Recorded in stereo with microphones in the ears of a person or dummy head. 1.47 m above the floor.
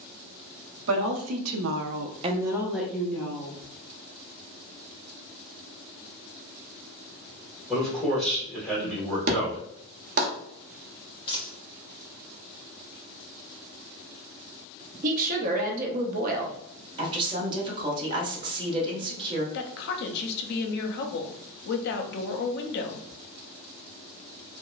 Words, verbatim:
But I'll see tomorrow, and then I'll let you know. But of course, it had to be worked out. Heat sugar and it will boil. After some difficulty, I succeeded in securing... That cottage used to be a mere hovel, without door or window.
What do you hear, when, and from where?
0.9 s a woman speaking: 75° right (ahead or behind), 0.9 m; by 3.6 s 15° left (ahead or behind), 1.1 m
7.7 s a man speaking: centre (ahead or behind), 1.4 m
9.3 s an explosion: 45° right (ahead or behind), 0.9 m
11.3 s a dropped coin: 30° left (ahead or behind), 1.4 m
15.0 s a woman speaking: 45° right (ahead or behind), 0.7 m
17.0 s a woman speaking: 25° right (ahead or behind), 1.2 m
19.5 s a woman speaking: 60° left (ahead or behind), 0.6 m